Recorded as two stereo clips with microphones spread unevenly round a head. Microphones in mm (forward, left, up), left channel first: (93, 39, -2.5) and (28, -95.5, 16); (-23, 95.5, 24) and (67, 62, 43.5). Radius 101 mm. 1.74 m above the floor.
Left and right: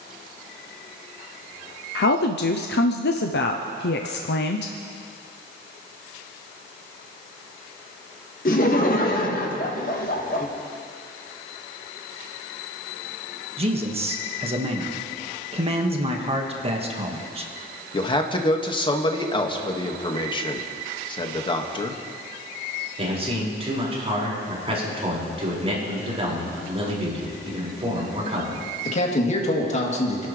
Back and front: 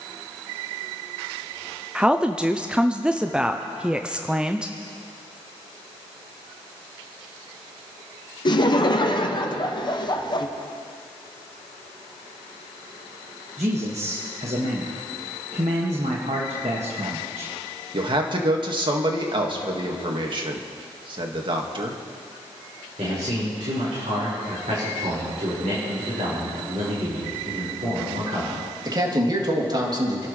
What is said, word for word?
"How the deuce comes this about?" he exclaimed. Jesus, as a man, commands my heart best homage. "You'll have to go to somebody else for the information," said the doctor. "They have seen too much hard and present toil to admit of the development of lily beauty in the form or color." The captain here told Thompson that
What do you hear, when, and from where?
1.9 s a woman speaking: 60° left, 0.7 m
8.4 s laughter: 120° left, 1.8 m
13.6 s a man speaking: 70° right, 1.9 m
17.9 s a man speaking: 5° left, 1.9 m
23.0 s a man speaking: 65° right, 5.5 m
28.9 s a man speaking: 25° left, 3 m